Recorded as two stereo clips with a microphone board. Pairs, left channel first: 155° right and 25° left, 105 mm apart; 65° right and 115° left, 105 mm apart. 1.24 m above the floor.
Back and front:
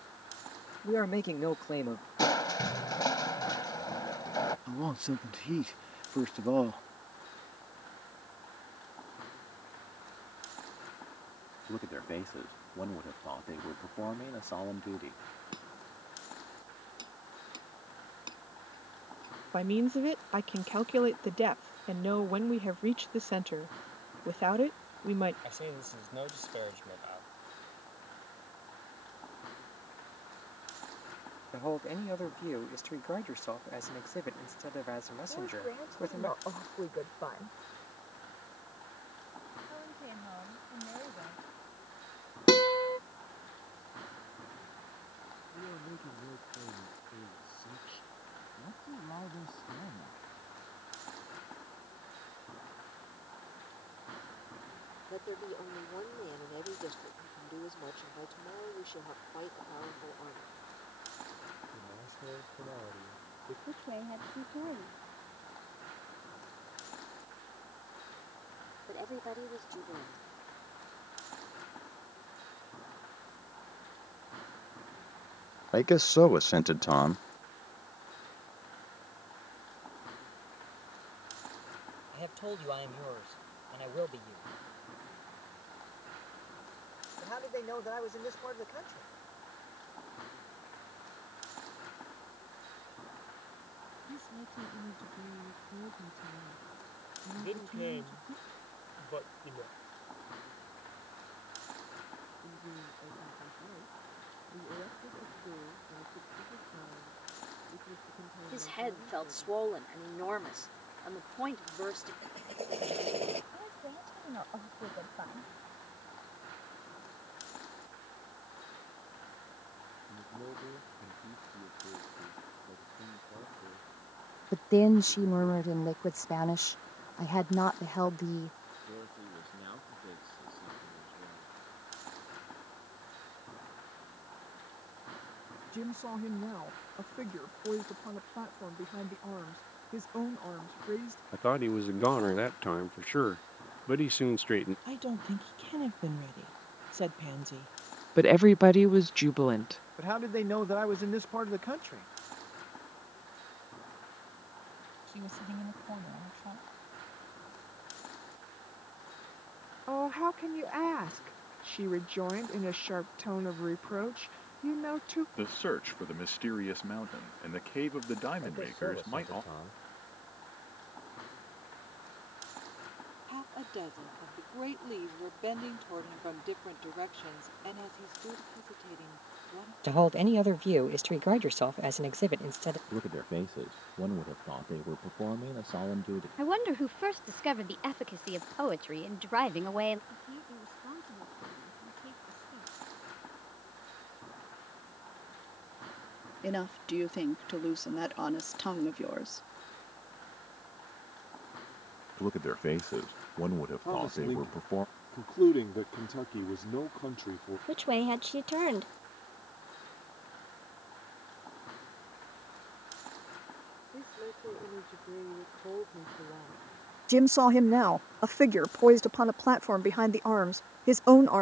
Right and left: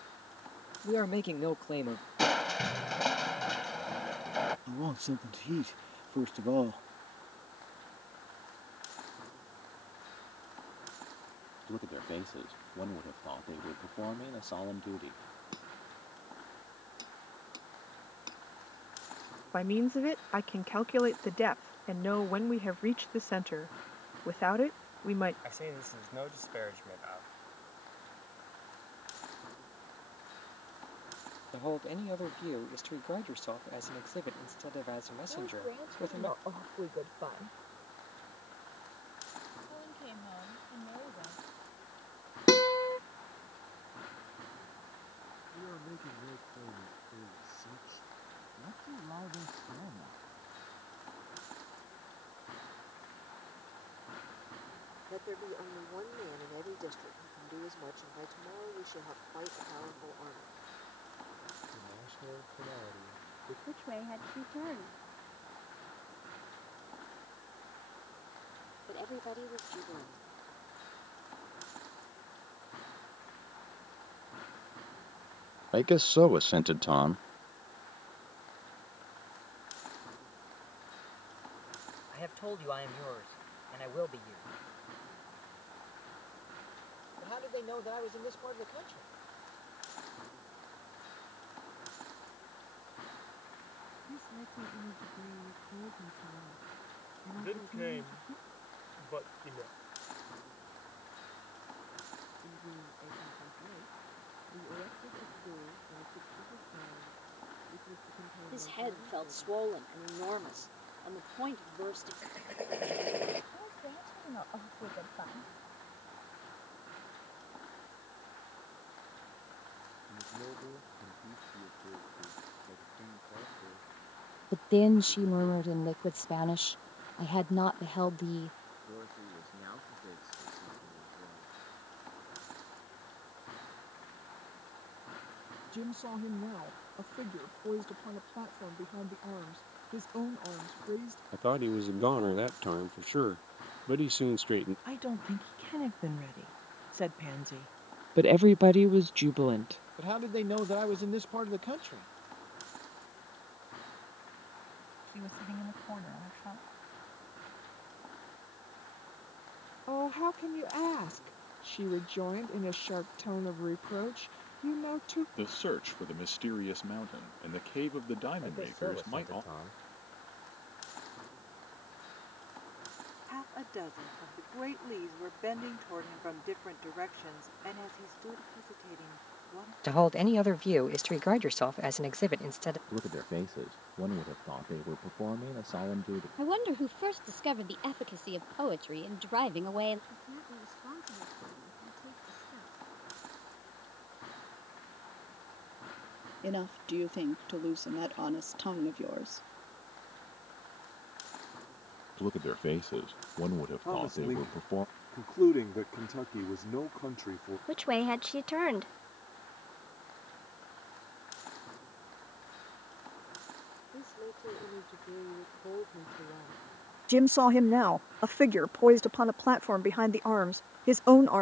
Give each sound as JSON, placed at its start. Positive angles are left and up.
{"t": 0.8, "sound": "a man speaking", "azimuth_deg": -100}
{"t": 2.2, "sound": "crushing", "azimuth_deg": -155}
{"t": 4.7, "sound": "a man speaking", "azimuth_deg": 105}
{"t": 11.7, "sound": "a man speaking", "azimuth_deg": -90}
{"t": 15.5, "sound": "chopping", "azimuth_deg": 65}
{"t": 19.5, "sound": "a woman speaking", "azimuth_deg": 0}
{"t": 25.4, "sound": "a man speaking", "azimuth_deg": 45}
{"t": 31.5, "sound": "a man speaking", "azimuth_deg": -95}
{"t": 35.3, "sound": "a woman speaking", "azimuth_deg": 140}
{"t": 39.7, "sound": "a woman speaking", "azimuth_deg": -40}
{"t": 42.5, "sound": "a guitar", "azimuth_deg": -120}
{"t": 45.5, "sound": "a man speaking", "azimuth_deg": -125}
{"t": 48.6, "sound": "a man speaking", "azimuth_deg": 160}
{"t": 55.1, "sound": "a woman speaking", "azimuth_deg": 165}
{"t": 61.7, "sound": "a man speaking", "azimuth_deg": 80}
{"t": 63.7, "sound": "a woman speaking", "azimuth_deg": 30}
{"t": 68.9, "sound": "a woman speaking", "azimuth_deg": -30}
{"t": 75.7, "sound": "a man speaking", "azimuth_deg": 145}
{"t": 82.1, "sound": "a man speaking", "azimuth_deg": 5}
{"t": 87.2, "sound": "a man speaking", "azimuth_deg": -95}
{"t": 94.1, "sound": "a woman speaking", "azimuth_deg": 5}
{"t": 97.4, "sound": "a man speaking", "azimuth_deg": -140}
{"t": 102.4, "sound": "a woman speaking", "azimuth_deg": 75}
{"t": 108.5, "sound": "a woman speaking", "azimuth_deg": 105}
{"t": 112.2, "sound": "a drill", "azimuth_deg": 40}
{"t": 113.5, "sound": "a woman speaking", "azimuth_deg": -25}
{"t": 120.1, "sound": "a man speaking", "azimuth_deg": 45}
{"t": 124.5, "sound": "a woman speaking", "azimuth_deg": -95}
{"t": 128.9, "sound": "a man speaking", "azimuth_deg": 60}
{"t": 135.7, "sound": "a woman speaking", "azimuth_deg": 90}
{"t": 141.3, "sound": "a man speaking", "azimuth_deg": 130}
{"t": 144.8, "sound": "a woman speaking", "azimuth_deg": 40}
{"t": 148.2, "sound": "a woman speaking", "azimuth_deg": 115}
{"t": 150.0, "sound": "a man speaking", "azimuth_deg": 90}
{"t": 155.1, "sound": "a woman speaking", "azimuth_deg": 5}
{"t": 159.9, "sound": "a woman speaking", "azimuth_deg": -55}
{"t": 165.3, "sound": "a man speaking", "azimuth_deg": -85}
{"t": 168.4, "sound": "a man speaking", "azimuth_deg": -125}
{"t": 173.3, "sound": "a woman speaking", "azimuth_deg": 45}
{"t": 179.8, "sound": "a man speaking", "azimuth_deg": 15}
{"t": 182.9, "sound": "a man speaking", "azimuth_deg": 60}
{"t": 186.4, "sound": "a woman speaking", "azimuth_deg": 95}
{"t": 190.1, "sound": "a woman speaking", "azimuth_deg": 55}
{"t": 196.4, "sound": "a woman speaking", "azimuth_deg": 115}
{"t": 202.2, "sound": "a man speaking", "azimuth_deg": -90}
{"t": 203.8, "sound": "a man speaking", "azimuth_deg": -120}
{"t": 207.7, "sound": "a woman speaking", "azimuth_deg": 30}
{"t": 213.9, "sound": "a woman speaking", "azimuth_deg": -50}
{"t": 217.1, "sound": "a woman speaking", "azimuth_deg": 60}